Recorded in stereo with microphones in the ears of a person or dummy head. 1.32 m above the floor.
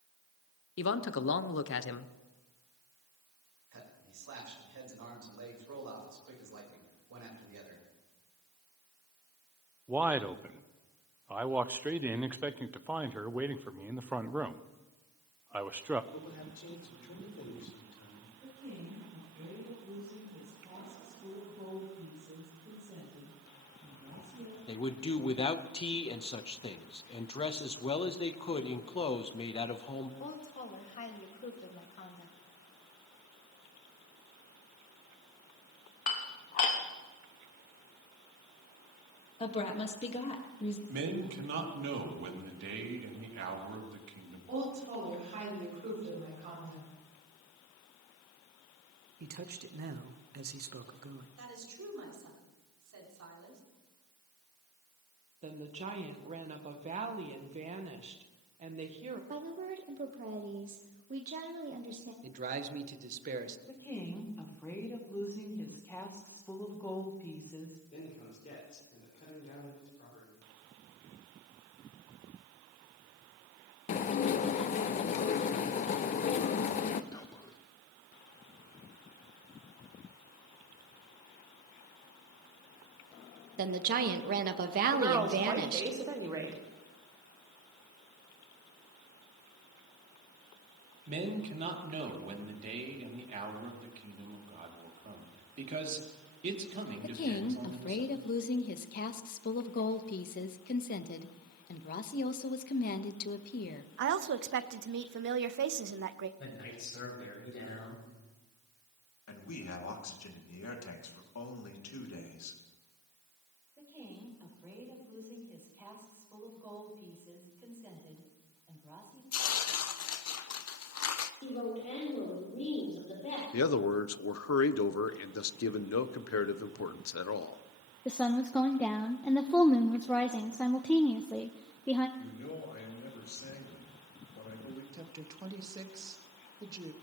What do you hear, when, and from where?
0.8 s a man speaking: 55° left (ahead or behind), 0.8 m
3.7 s a man speaking: 55° right (ahead or behind), 4.5 m
9.9 s a man speaking: centre (ahead or behind), 0.5 m
16.1 s a man speaking: 65° left (ahead or behind), 5.5 m
18.4 s a woman speaking: 15° right (ahead or behind), 8 m
24.7 s a man speaking: 35° left (ahead or behind), 0.9 m
30.2 s a woman speaking: 45° left (ahead or behind), 2.0 m
36.1 s dishes clattering: 50° left (ahead or behind), 2 m
39.4 s a woman speaking: 30° left (ahead or behind), 1.7 m
40.9 s a man speaking: 65° right (ahead or behind), 3 m
44.5 s a woman speaking: 30° right (ahead or behind), 6.5 m
49.2 s a man speaking: 40° right (ahead or behind), 1.1 m
51.4 s a woman speaking: 75° right (ahead or behind), 6.5 m
55.4 s a woman speaking: 30° right (ahead or behind), 1.4 m
59.3 s a woman speaking: 45° right (ahead or behind), 1.2 m
62.2 s a man speaking: 45° right (ahead or behind), 1.2 m
63.7 s a woman speaking: 20° left (ahead or behind), 2.5 m
67.9 s a man speaking: 45° left (ahead or behind), 5.5 m
73.9 s dishes clattering: 40° left (ahead or behind), 0.5 m
77.1 s whispering: 25° left (ahead or behind), 0.6 m
83.6 s a woman speaking: 55° right (ahead or behind), 1.4 m
84.9 s a woman speaking: 10° right (ahead or behind), 2 m
91.1 s a man speaking: 45° right (ahead or behind), 2.5 m
97.0 s a woman speaking: 45° left (ahead or behind), 1.0 m
104.0 s a woman speaking: 45° right (ahead or behind), 0.8 m
106.4 s a man speaking: 65° left (ahead or behind), 6.5 m
109.3 s a man speaking: 85° left, 2.5 m
113.8 s a woman speaking: 15° right (ahead or behind), 5.5 m
119.3 s tearing paper: 70° left (ahead or behind), 0.8 m
121.4 s a woman speaking: 45° left (ahead or behind), 5 m
123.5 s a man speaking: 60° left (ahead or behind), 0.8 m
128.1 s a woman speaking: centre (ahead or behind), 0.6 m
132.2 s a man speaking: 55° left (ahead or behind), 3 m
134.9 s a woman speaking: 25° right (ahead or behind), 1.6 m